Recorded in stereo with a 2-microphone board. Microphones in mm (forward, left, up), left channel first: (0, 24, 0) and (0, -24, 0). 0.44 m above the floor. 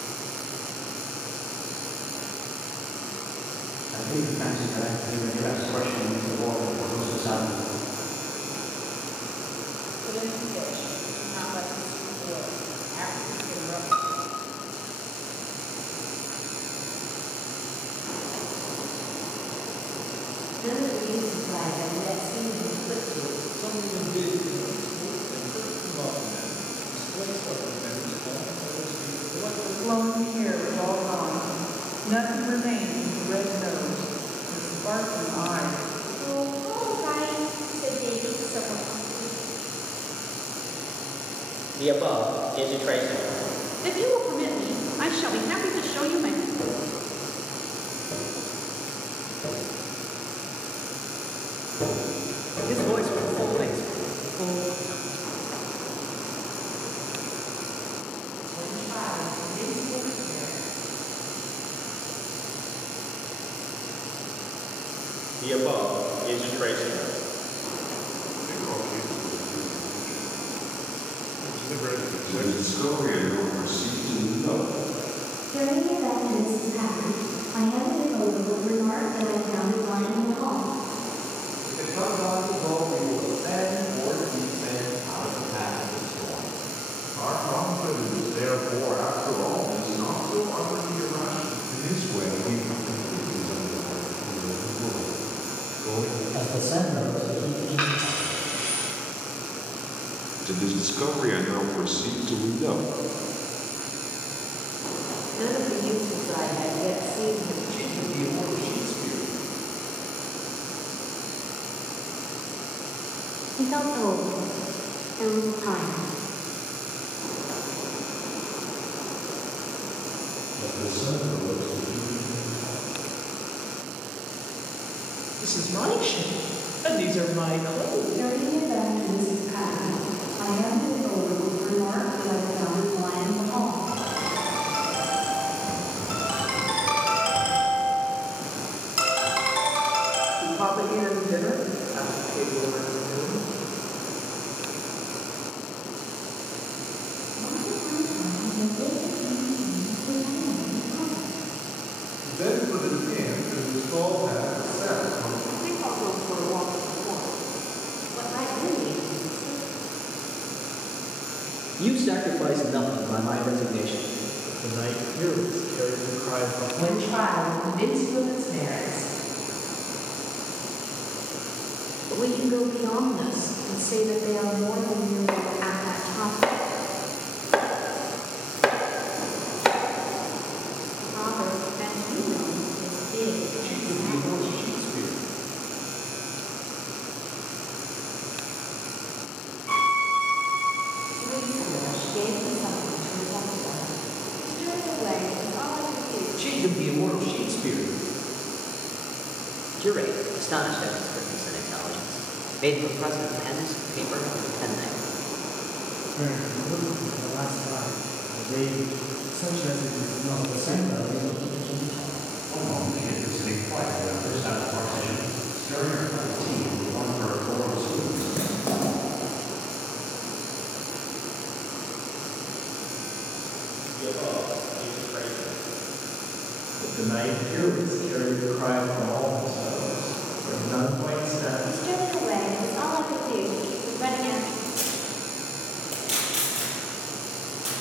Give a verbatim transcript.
I think the fancy that I do when you're expression into the water was also sound. Put in the fish, not let it explore. After you can rub it. None of the reasons why I let things be put to it. Something you did is long hair was all gone. Nothing remained but the red nose, the sparkling eyes. Oh, all right, said Davy, somewhat humbly. The above is a tricycle. If you will permit me, I shall be happy to show you my. His voice was full length. Full. The above is a tracing error. The discovery will proceed to know. During the event that this has happened, I handed it over with the remark that I found it lying in the hall. If it comes on the floor, we will ascend or descend out of the path of the storm. Our confidence, therefore, after all, is not so utterly irrational. In this way, we completely understand the world. As the sun rose, he came. To this discovery, I now proceed to know. None of the uses I had yet seen the chief of the immortal Shakespeare. He felt old, and a little tired. As the sun rose, he came. This is my ship, and these are my clothes. During the event of this pattern, I handed it over with the remark that I found it lying in the hall. Did Papa eat any dinner? Asked Katie over the noon. Then put it in to the stall hat and sat. I think I'll go for a walk before. But right then, you sacrificed nothing by my resignation. The knight fearless carried the cry of when trial convinced you of its merits. But will you go beyond this and say that they are more than you were at that time? Robert, as you know, is big and savage. Chief of the immortal Shakespeare. Curate, astonished at his quickness and intelligence, made for president pens, paper, and a penknife. The last time, the day, such as it is not the same level. Oh, no, we should be sitting quiet for the first half of our session. Stirring our cup of tea with one for our oral students. The above is a traitor. But the night fearless carried the cry from all themselves, from none quite stand. He stood away, and was all I could do to keep the running after.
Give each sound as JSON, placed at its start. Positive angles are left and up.
{"t": 3.9, "sound": "a man speaking", "side_deg": 50, "distance_m": 1.7}
{"t": 10.0, "sound": "a woman speaking", "side_deg": -50, "distance_m": 1.4}
{"t": 13.9, "sound": "a piano", "side_deg": 0, "distance_m": 0.8}
{"t": 20.6, "sound": "a woman speaking", "side_deg": 30, "distance_m": 3.0}
{"t": 23.6, "sound": "a man speaking", "side_deg": 25, "distance_m": 1.7}
{"t": 29.6, "sound": "a woman speaking", "side_deg": -5, "distance_m": 1.6}
{"t": 36.2, "sound": "a woman speaking", "side_deg": -45, "distance_m": 2.0}
{"t": 41.8, "sound": "a man speaking", "side_deg": -20, "distance_m": 1.2}
{"t": 43.8, "sound": "a woman speaking", "side_deg": -25, "distance_m": 0.8}
{"t": 46.6, "sound": "tapping", "side_deg": 50, "distance_m": 0.6}
{"t": 52.7, "sound": "a man speaking", "side_deg": 5, "distance_m": 0.8}
{"t": 58.5, "sound": "a woman speaking", "side_deg": 15, "distance_m": 2.0}
{"t": 65.4, "sound": "a man speaking", "side_deg": -5, "distance_m": 1.1}
{"t": 68.5, "sound": "a man speaking", "side_deg": 35, "distance_m": 0.9}
{"t": 72.2, "sound": "a man speaking", "side_deg": 65, "distance_m": 3.0}
{"t": 75.5, "sound": "a woman speaking", "side_deg": -20, "distance_m": 2.0}
{"t": 81.7, "sound": "a man speaking", "side_deg": -40, "distance_m": 1.6}
{"t": 87.2, "sound": "a man speaking", "side_deg": 35, "distance_m": 2.0}
{"t": 91.7, "sound": "a man speaking", "side_deg": -25, "distance_m": 1.1}
{"t": 96.3, "sound": "a man speaking", "side_deg": -50, "distance_m": 2.5}
{"t": 97.8, "sound": "a dropped coin", "side_deg": 35, "distance_m": 3.0}
{"t": 100.5, "sound": "a man speaking", "side_deg": -25, "distance_m": 0.8}
{"t": 105.3, "sound": "a woman speaking", "side_deg": -35, "distance_m": 1.4}
{"t": 107.7, "sound": "a man speaking", "side_deg": 10, "distance_m": 1.9}
{"t": 113.6, "sound": "a woman speaking", "side_deg": 30, "distance_m": 0.9}
{"t": 120.6, "sound": "a man speaking", "side_deg": 70, "distance_m": 2.5}
{"t": 125.4, "sound": "a woman speaking", "side_deg": 25, "distance_m": 1.3}
{"t": 128.2, "sound": "a woman speaking", "side_deg": -40, "distance_m": 2.0}
{"t": 133.9, "sound": "a ringtone", "side_deg": -30, "distance_m": 1.5}
{"t": 140.4, "sound": "a woman speaking", "side_deg": -25, "distance_m": 0.9}
{"t": 147.4, "sound": "a woman speaking", "side_deg": -30, "distance_m": 1.7}
{"t": 152.2, "sound": "a man speaking", "side_deg": -45, "distance_m": 1.9}
{"t": 155.5, "sound": "a woman speaking", "side_deg": -5, "distance_m": 1.2}
{"t": 158.2, "sound": "a woman speaking", "side_deg": 25, "distance_m": 0.9}
{"t": 161.8, "sound": "a man speaking", "side_deg": -10, "distance_m": 0.8}
{"t": 164.5, "sound": "a man speaking", "side_deg": -25, "distance_m": 1.2}
{"t": 166.8, "sound": "a woman speaking", "side_deg": 10, "distance_m": 3.0}
{"t": 172.1, "sound": "a woman speaking", "side_deg": 45, "distance_m": 1.2}
{"t": 175.3, "sound": "chopping", "side_deg": 10, "distance_m": 0.7}
{"t": 181.1, "sound": "a woman speaking", "side_deg": -25, "distance_m": 1.2}
{"t": 183.6, "sound": "a man speaking", "side_deg": -40, "distance_m": 1.0}
{"t": 189.7, "sound": "a violin", "side_deg": 40, "distance_m": 1.9}
{"t": 191.2, "sound": "a woman speaking", "side_deg": 40, "distance_m": 1.2}
{"t": 194.4, "sound": "a woman speaking", "side_deg": -15, "distance_m": 1.1}
{"t": 196.4, "sound": "a man speaking", "side_deg": 0, "distance_m": 1.3}
{"t": 199.8, "sound": "a man speaking", "side_deg": -20, "distance_m": 0.9}
{"t": 206.2, "sound": "a man speaking", "side_deg": 25, "distance_m": 2.0}
{"t": 210.3, "sound": "a man speaking", "side_deg": 45, "distance_m": 2.5}
{"t": 212.5, "sound": "a man speaking", "side_deg": -25, "distance_m": 2.5}
{"t": 218.2, "sound": "writing", "side_deg": 55, "distance_m": 2.0}
{"t": 223.9, "sound": "a man speaking", "side_deg": -35, "distance_m": 1.9}
{"t": 226.8, "sound": "a man speaking", "side_deg": -40, "distance_m": 2.5}
{"t": 231.6, "sound": "a woman speaking", "side_deg": 0, "distance_m": 1.4}
{"t": 234.7, "sound": "tape being pulled", "side_deg": -5, "distance_m": 3.0}